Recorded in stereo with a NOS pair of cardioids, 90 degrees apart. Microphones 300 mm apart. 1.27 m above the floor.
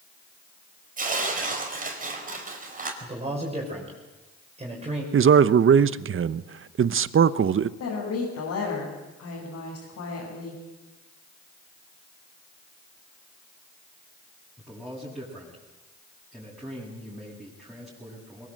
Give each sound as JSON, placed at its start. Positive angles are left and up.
{"t": 1.0, "sound": "tearing paper", "azimuth_deg": -25, "distance_m": 4.5}
{"t": 3.0, "sound": "a man speaking", "azimuth_deg": -20, "distance_m": 6.0}
{"t": 5.1, "sound": "a man speaking", "azimuth_deg": -45, "distance_m": 1.0}
{"t": 7.8, "sound": "a woman speaking", "azimuth_deg": 65, "distance_m": 7.5}
{"t": 14.6, "sound": "a man speaking", "azimuth_deg": 0, "distance_m": 8.0}